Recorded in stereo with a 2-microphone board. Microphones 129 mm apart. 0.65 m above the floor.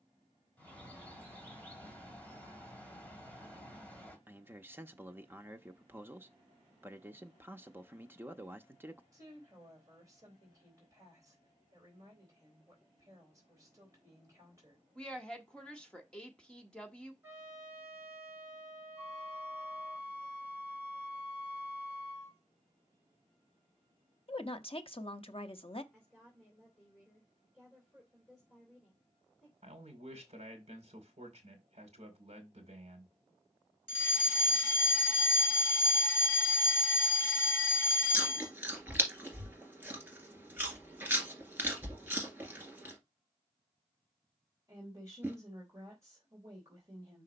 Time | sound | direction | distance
0.6 | a bird | 15° left (ahead or behind) | 2.5 m
4.3 | a man speaking | 15° right (ahead or behind) | 0.5 m
9.1 | a woman speaking | 30° right (ahead or behind) | 3.5 m
14.9 | a woman speaking | 5° left (ahead or behind) | 1.5 m
17.2 | a trumpet | 15° right (ahead or behind) | 3.5 m
19.0 | a flute | 60° right (ahead or behind) | 2.5 m
24.3 | a woman speaking | 45° left (ahead or behind) | 0.7 m
25.9 | a woman speaking | centre (ahead or behind) | 3 m
29.6 | a man speaking | 65° right (ahead or behind) | 2.5 m
33.9 | a fire alarm | 15° left (ahead or behind) | 1.5 m
38.1 | chewing | 15° right (ahead or behind) | 2 m
44.7 | a woman speaking | 25° right (ahead or behind) | 3 m